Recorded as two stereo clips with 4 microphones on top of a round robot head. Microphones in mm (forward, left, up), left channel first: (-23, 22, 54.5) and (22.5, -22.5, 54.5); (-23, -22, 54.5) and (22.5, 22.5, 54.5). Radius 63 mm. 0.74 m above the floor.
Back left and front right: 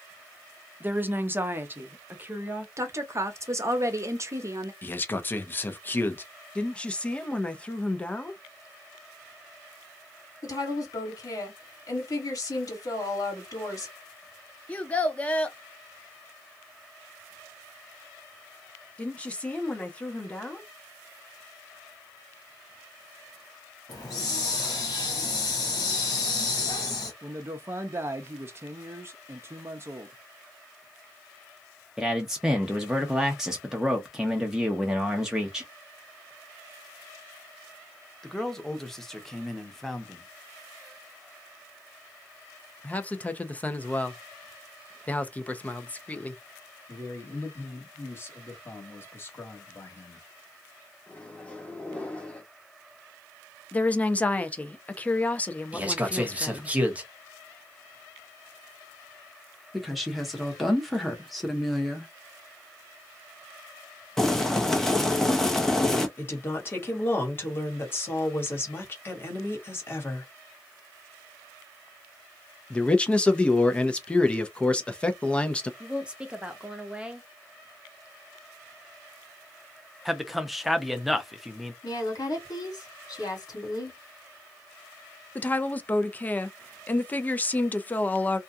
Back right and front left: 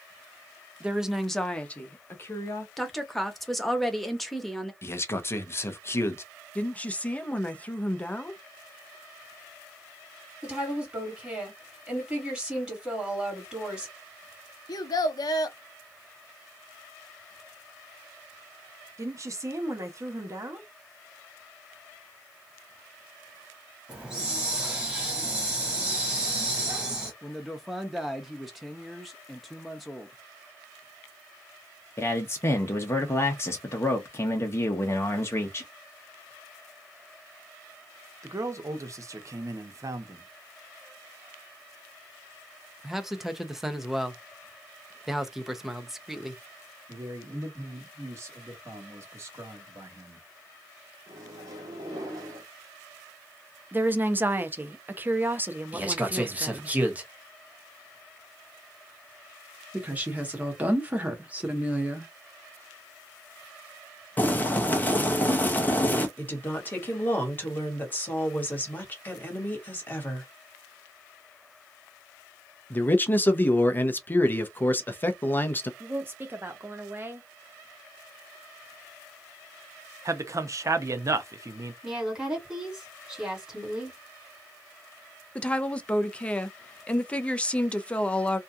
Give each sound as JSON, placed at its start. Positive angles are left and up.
{"t": 0.8, "sound": "a woman speaking", "azimuth_deg": -10, "distance_m": 0.7}
{"t": 2.8, "sound": "a woman speaking", "azimuth_deg": -50, "distance_m": 0.9}
{"t": 4.8, "sound": "a man speaking", "azimuth_deg": -175, "distance_m": 0.6}
{"t": 6.5, "sound": "a woman speaking", "azimuth_deg": -175, "distance_m": 0.6}
{"t": 10.4, "sound": "a woman speaking", "azimuth_deg": 120, "distance_m": 1.8}
{"t": 14.7, "sound": "a child speaking", "azimuth_deg": -155, "distance_m": 0.7}
{"t": 19.0, "sound": "a woman speaking", "azimuth_deg": 70, "distance_m": 1.0}
{"t": 23.9, "sound": "a hiss", "azimuth_deg": 115, "distance_m": 0.7}
{"t": 27.2, "sound": "a man speaking", "azimuth_deg": -45, "distance_m": 0.6}
{"t": 32.0, "sound": "a man speaking", "azimuth_deg": -120, "distance_m": 0.7}
{"t": 38.2, "sound": "a man speaking", "azimuth_deg": 55, "distance_m": 0.9}
{"t": 42.8, "sound": "a man speaking", "azimuth_deg": 120, "distance_m": 0.6}
{"t": 46.9, "sound": "a man speaking", "azimuth_deg": 85, "distance_m": 1.4}
{"t": 51.1, "sound": "a microwave", "azimuth_deg": 65, "distance_m": 1.0}
{"t": 53.7, "sound": "a woman speaking", "azimuth_deg": 80, "distance_m": 0.6}
{"t": 55.7, "sound": "a man speaking", "azimuth_deg": 5, "distance_m": 1.1}
{"t": 59.7, "sound": "a woman speaking", "azimuth_deg": 45, "distance_m": 0.9}
{"t": 64.2, "sound": "boiling", "azimuth_deg": -145, "distance_m": 0.8}
{"t": 66.2, "sound": "a woman speaking", "azimuth_deg": 175, "distance_m": 1.4}
{"t": 72.7, "sound": "a man speaking", "azimuth_deg": -165, "distance_m": 0.6}
{"t": 75.8, "sound": "a woman speaking", "azimuth_deg": 20, "distance_m": 0.7}
{"t": 80.0, "sound": "a man speaking", "azimuth_deg": 45, "distance_m": 0.6}
{"t": 81.8, "sound": "a woman speaking", "azimuth_deg": 120, "distance_m": 1.9}
{"t": 85.3, "sound": "a woman speaking", "azimuth_deg": 170, "distance_m": 0.5}